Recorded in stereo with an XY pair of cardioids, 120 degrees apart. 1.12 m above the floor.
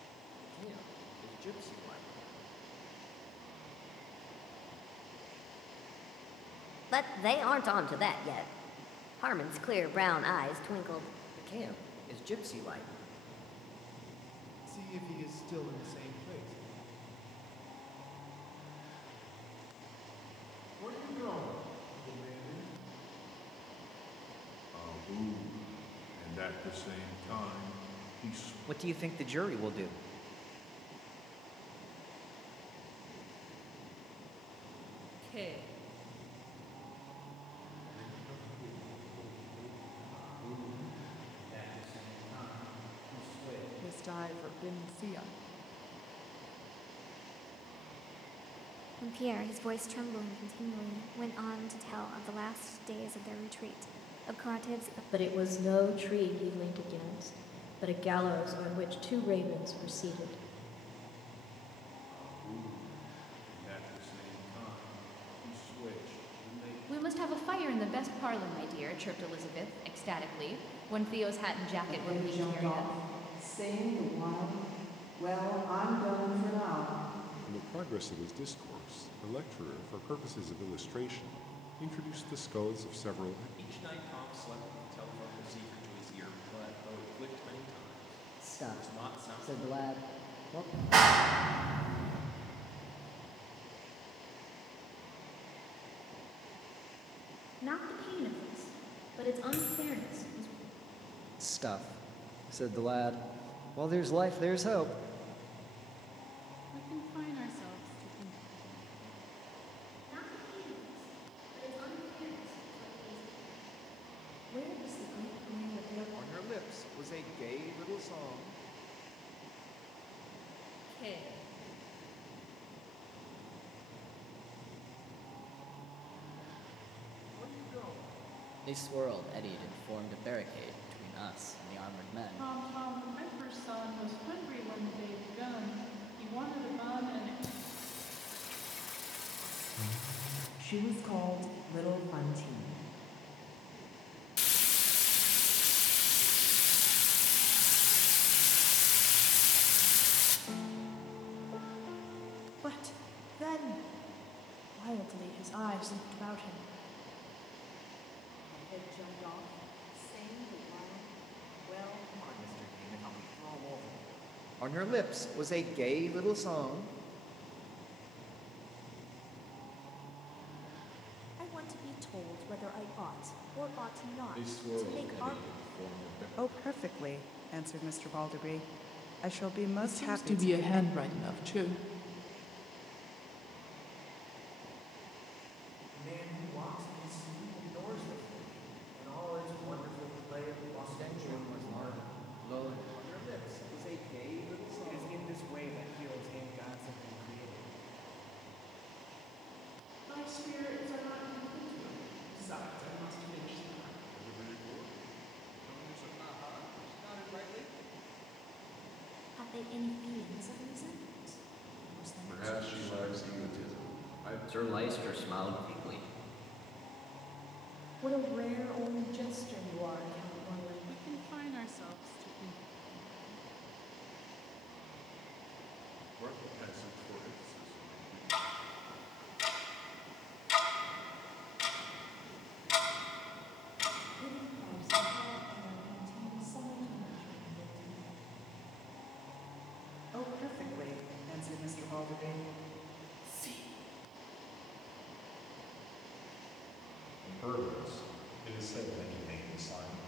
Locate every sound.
0.4 s a man speaking: 60° left, 1.3 m
6.9 s a woman speaking: 60° left, 0.5 m
11.4 s a man speaking: 20° left, 1.1 m
14.7 s a man speaking: 20° left, 1.3 m
20.8 s a man speaking: 25° left, 2 m
24.7 s a man speaking: 40° left, 1.3 m
28.7 s a man speaking: 15° right, 0.5 m
35.2 s a woman speaking: 25° right, 0.8 m
37.9 s a man speaking: 35° right, 4 m
40.1 s a man speaking: 45° right, 3 m
43.8 s a woman speaking: 20° left, 0.7 m
49.0 s a woman speaking: 15° right, 0.5 m
55.1 s a woman speaking: 60° left, 0.8 m
62.1 s a man speaking: 5° left, 2.5 m
66.9 s a woman speaking: 15° right, 1.1 m
71.9 s a woman speaking: 15° right, 2.0 m
77.5 s a man speaking: 20° left, 0.6 m
83.6 s a man speaking: 20° left, 1.6 m
88.4 s a man speaking: 20° left, 0.9 m
90.7 s a clap: 60° right, 1.1 m
97.6 s a woman speaking: 40° left, 1.7 m
99.5 s a dropped coin: 10° left, 3 m
101.4 s a man speaking: 20° right, 0.6 m
106.7 s a woman speaking: 10° left, 0.7 m
110.1 s a woman speaking: 10° right, 4.5 m
114.5 s a woman speaking: straight ahead, 2.0 m
116.2 s a man speaking: 25° left, 0.9 m
120.9 s a woman speaking: 50° left, 1.3 m
127.3 s a man speaking: 40° left, 1.6 m
128.7 s a man speaking: 50° right, 0.6 m
132.4 s a woman speaking: 45° right, 2.5 m
137.4 s singing: 25° left, 0.6 m
140.6 s a woman speaking: 65° left, 0.9 m
144.4 s frying: 70° left, 0.5 m
150.5 s a piano: 25° left, 0.7 m
152.6 s a woman speaking: 10° right, 1.1 m
158.5 s a woman speaking: 55° left, 1.5 m
162.1 s a man speaking: 15° right, 1.7 m
164.6 s a man speaking: 15° right, 0.7 m
171.4 s a woman speaking: 10° left, 0.8 m
174.3 s a man speaking: 10° right, 1.3 m
176.4 s a woman speaking: 15° left, 0.5 m
179.8 s a woman speaking: 20° left, 0.7 m
185.9 s a man speaking: 20° right, 4 m
190.9 s a man speaking: 65° right, 1.1 m
192.9 s a man speaking: 5° left, 2.5 m
194.8 s a man speaking: 15° right, 1.9 m
200.1 s a woman speaking: 50° right, 4 m
204.0 s a man speaking: 25° right, 1.8 m
206.2 s a woman speaking: 20° right, 2 m
209.4 s a woman speaking: 5° left, 1.4 m
212.3 s a man speaking: 25° right, 3 m
214.5 s a man speaking: 20° left, 1.8 m
218.0 s a woman speaking: straight ahead, 2.5 m
220.9 s a woman speaking: 25° right, 0.6 m
226.2 s a man speaking: 60° right, 1.6 m
228.3 s ticking: 60° left, 1.8 m
234.2 s a woman speaking: 25° right, 3 m
240.1 s a woman speaking: 10° right, 3 m
242.9 s whispering: 55° right, 2.5 m
247.2 s a man speaking: 15° left, 2.5 m